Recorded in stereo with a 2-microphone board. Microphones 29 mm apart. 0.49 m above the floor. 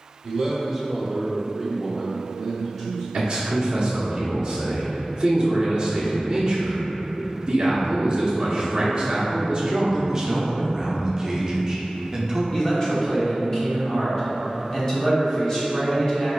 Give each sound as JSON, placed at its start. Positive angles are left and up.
{"t": 0.2, "sound": "a man speaking", "side_deg": -5, "distance_m": 1.2}
{"t": 3.1, "sound": "a man speaking", "side_deg": -25, "distance_m": 0.9}
{"t": 9.9, "sound": "a man speaking", "side_deg": -20, "distance_m": 0.7}
{"t": 12.5, "sound": "a man speaking", "side_deg": 25, "distance_m": 1.1}